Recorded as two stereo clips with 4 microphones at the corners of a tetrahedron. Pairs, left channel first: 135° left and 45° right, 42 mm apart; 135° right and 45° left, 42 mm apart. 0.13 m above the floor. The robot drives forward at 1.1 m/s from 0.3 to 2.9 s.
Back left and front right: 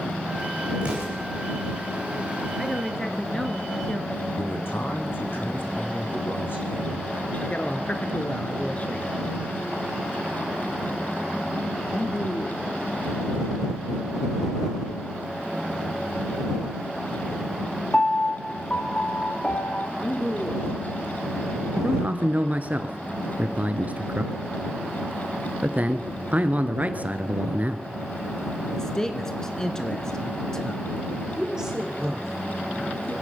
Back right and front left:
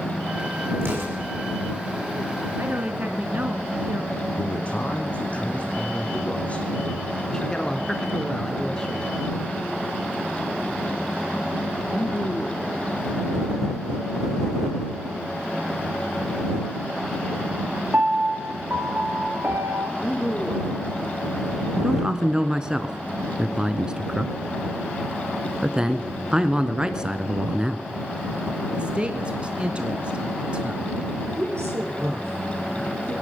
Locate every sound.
0.8 s an explosion: 20° left, 7.5 m
2.6 s a woman speaking: 45° left, 1.4 m; by 4.2 s 65° left, 1.3 m
4.3 s a man speaking: 165° left, 6.5 m
7.3 s a man speaking: 160° left, 1.6 m
11.9 s a woman speaking: 170° left, 2.5 m
17.9 s a piano: 75° left, 1.9 m
20.0 s a woman speaking: 170° left, 2.5 m
21.8 s a man speaking: 20° right, 1.5 m
28.8 s a man speaking: 75° left, 1.2 m
31.3 s a woman speaking: 30° left, 6 m